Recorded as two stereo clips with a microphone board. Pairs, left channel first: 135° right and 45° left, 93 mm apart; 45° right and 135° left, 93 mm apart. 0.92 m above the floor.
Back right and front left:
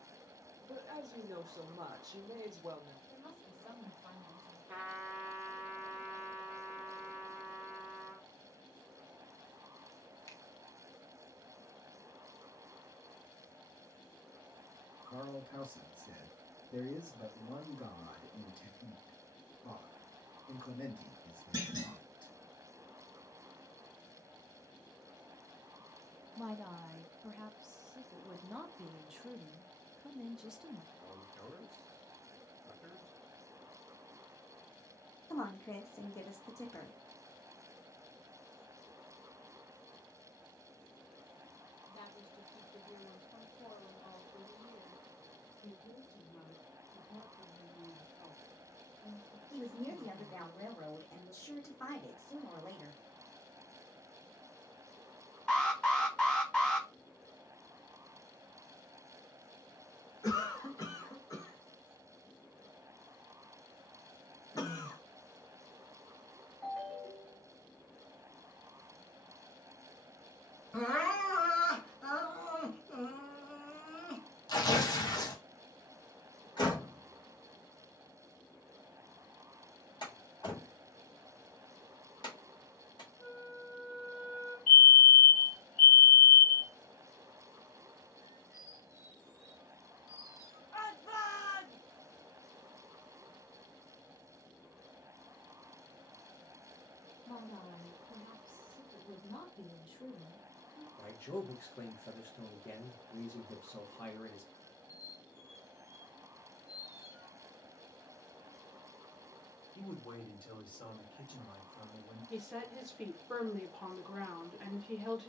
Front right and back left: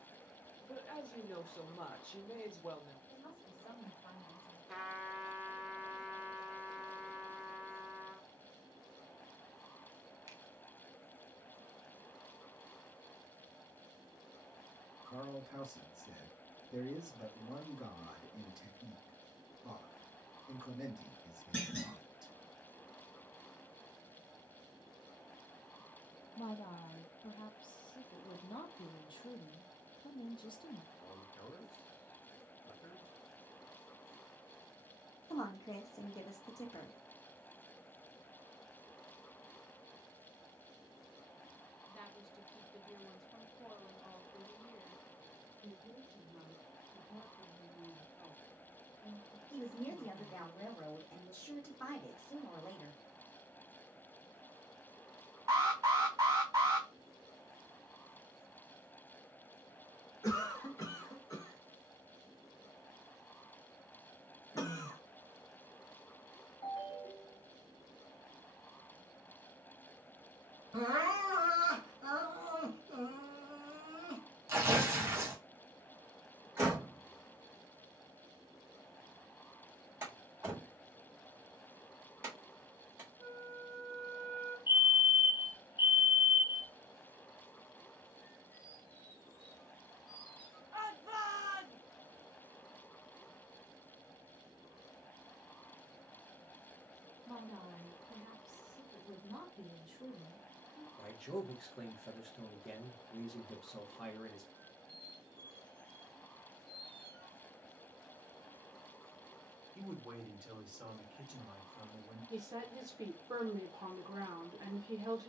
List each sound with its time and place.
0.6 s a woman speaking: 25° left, 0.7 m
3.1 s a woman speaking: 55° right, 1.1 m
4.7 s a trumpet: 45° left, 0.7 m
10.3 s a finger snap: straight behind, 0.5 m
15.1 s a man speaking: 145° right, 1.6 m
21.5 s a clunk: 20° left, 1.2 m
26.4 s a woman speaking: 35° right, 0.5 m
30.9 s a man speaking: 55° right, 0.6 m
35.3 s a woman speaking: 85° right, 0.7 m
41.9 s a woman speaking: 135° right, 0.8 m
45.6 s a woman speaking: 150° right, 1.3 m
49.5 s a woman speaking: 100° right, 1.0 m
55.5 s an alarm: 155° left, 1.8 m
60.2 s a cough: 95° right, 1.0 m
66.6 s a ringtone: 50° right, 1.1 m
70.7 s crying: 145° left, 1.3 m
74.5 s tearing paper: 170° right, 0.6 m
76.6 s a door slam: 165° right, 1.2 m
83.2 s a flute: 120° right, 1.2 m
84.7 s a fire alarm: 145° left, 1.3 m
88.2 s a squeak: 20° left, 1.0 m
90.7 s a shout: 175° left, 0.9 m
97.3 s a woman speaking: 145° right, 1.6 m
101.0 s a man speaking: 125° right, 0.6 m
104.5 s a squeak: 125° right, 1.2 m
109.8 s a man speaking: 150° right, 1.2 m
112.3 s a woman speaking: 130° left, 0.5 m